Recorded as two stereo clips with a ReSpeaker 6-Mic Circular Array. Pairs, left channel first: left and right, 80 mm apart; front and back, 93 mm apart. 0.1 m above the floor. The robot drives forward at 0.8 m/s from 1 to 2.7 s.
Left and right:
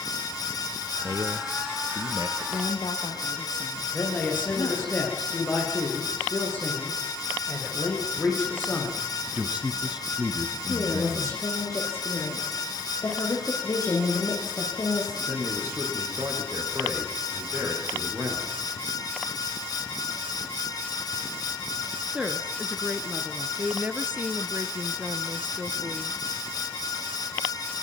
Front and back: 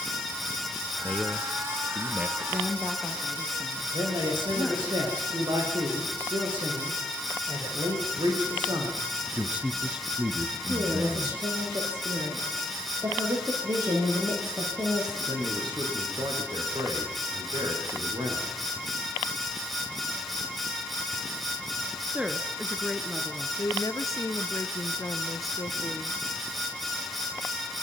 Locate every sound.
1.0 s a man speaking: 65° right, 1.8 m; by 2.3 s 110° right, 1.7 m
2.4 s a woman speaking: 95° left, 4 m
3.9 s a man speaking: 155° left, 6 m
9.3 s a man speaking: 135° right, 1.4 m
10.7 s a woman speaking: 135° left, 7 m
15.3 s a man speaking: 145° right, 6.5 m
22.1 s a woman speaking: 130° right, 1.3 m
23.6 s a woman speaking: 35° right, 1.5 m